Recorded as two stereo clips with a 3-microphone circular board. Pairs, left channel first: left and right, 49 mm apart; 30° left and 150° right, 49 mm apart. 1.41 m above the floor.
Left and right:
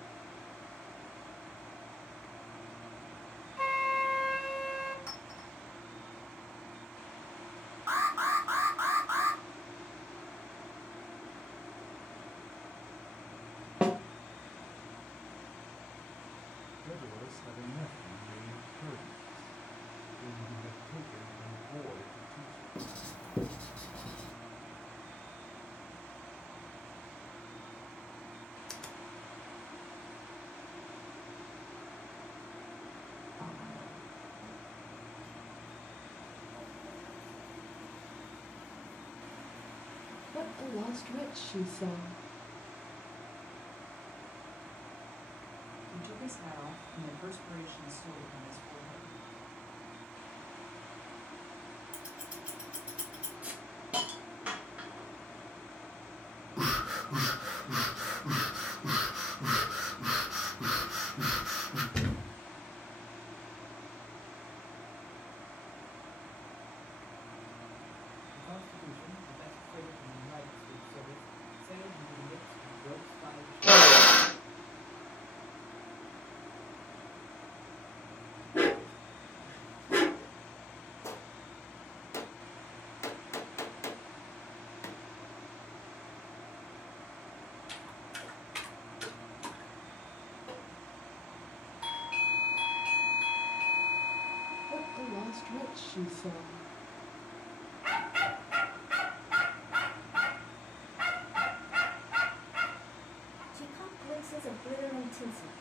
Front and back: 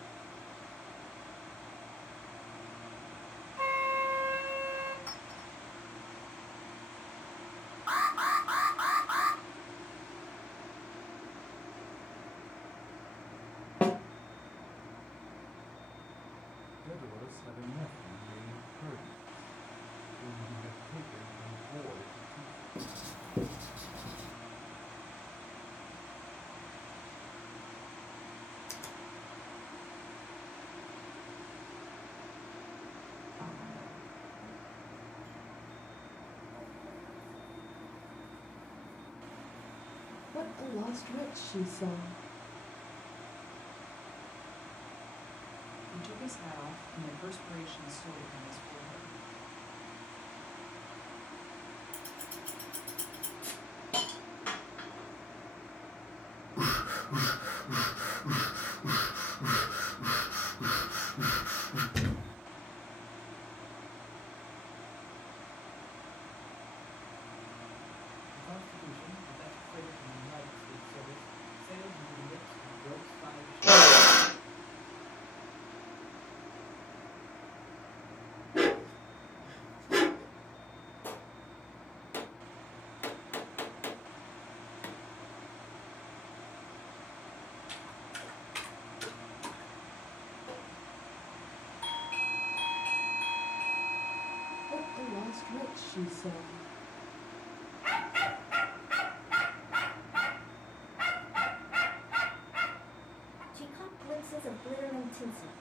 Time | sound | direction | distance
3.6 | a flute | 175° right | 0.5 m
5.1 | a clink | 75° left | 2.5 m
7.9 | an alarm | 95° right | 1.4 m
13.8 | a snare drum | 25° right | 0.7 m
16.8 | a man speaking | 170° left | 0.9 m
22.8 | writing | 155° left | 1.1 m
28.7 | a finger snap | 15° left | 0.8 m
33.4 | a running tap | 175° left | 0.9 m
40.3 | a woman speaking | 15° left | 1.1 m
45.9 | a woman speaking | 60° right | 1.2 m
51.9 | scissors | 20° right | 2 m
53.4 | a hiss | 25° right | 1.0 m
56.6 | breathing | 5° right | 1.3 m
61.9 | a thud | 120° left | 1.2 m
68.3 | a man speaking | 50° right | 1.5 m
73.6 | a drill | 35° left | 0.7 m
78.5 | a dog barking | 115° left | 1.2 m
81.0 | a gunshot | 75° left | 0.5 m
87.7 | footsteps | 175° left | 1.4 m
90.5 | a snare drum | 45° left | 1.7 m
91.8 | a doorbell | 20° right | 0.6 m
94.7 | a woman speaking | 15° left | 1.0 m
97.8 | a dog barking | 25° right | 1.4 m
103.5 | a woman speaking | 90° left | 1.2 m